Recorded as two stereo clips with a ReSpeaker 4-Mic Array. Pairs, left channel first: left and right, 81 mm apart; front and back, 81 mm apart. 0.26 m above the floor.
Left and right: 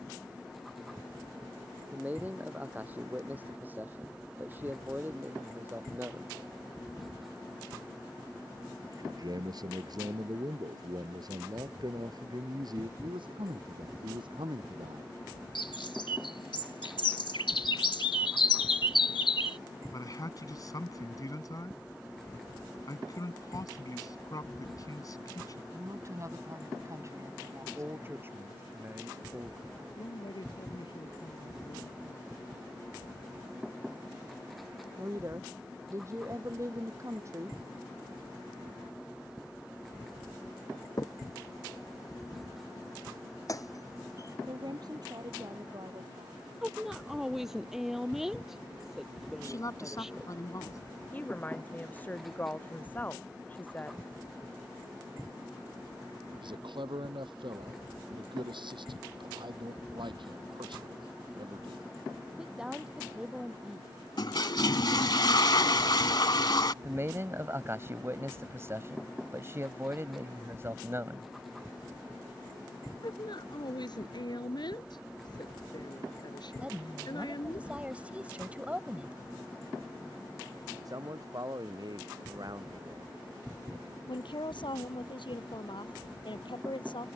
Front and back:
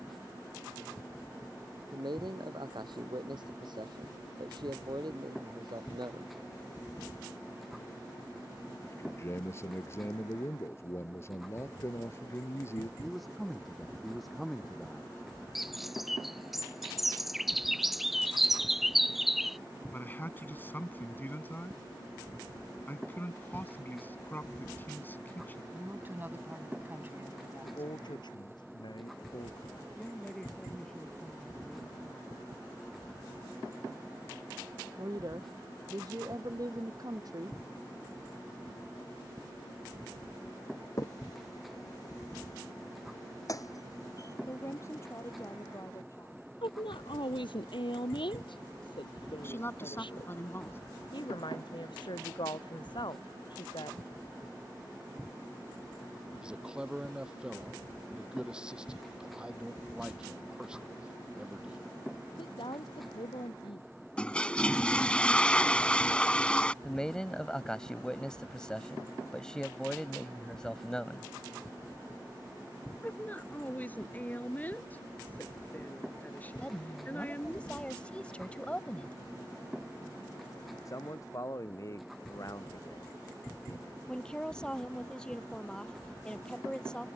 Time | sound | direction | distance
1.9 | a man speaking | 160° right | ?
8.8 | a man speaking | 55° right | ?
13.0 | a man speaking | 90° right | ?
15.6 | a bird | 90° left | ?
19.9 | a man speaking | 60° left | ?
25.7 | a woman speaking | 125° right | ?
27.6 | a man speaking | 25° right | ?
29.9 | a woman speaking | 85° left | ?
35.0 | a woman speaking | 140° right | ?
41.0 | a crack | 45° left | ?
44.5 | a woman speaking | 55° right | ?
46.6 | a woman speaking | 5° right | ?
49.4 | a woman speaking | 55° left | ?
51.1 | a woman speaking | 20° left | ?
56.4 | a man speaking | 100° right | ?
62.4 | a woman speaking | 5° right | ?
64.2 | a toilet flushing | 75° left | ?
66.8 | a man speaking | 75° right | ?
73.0 | a woman speaking | 70° left | ?
76.6 | a woman speaking | 50° right | ?
80.8 | a man speaking | 50° right | ?
84.1 | a woman speaking | 80° left | ?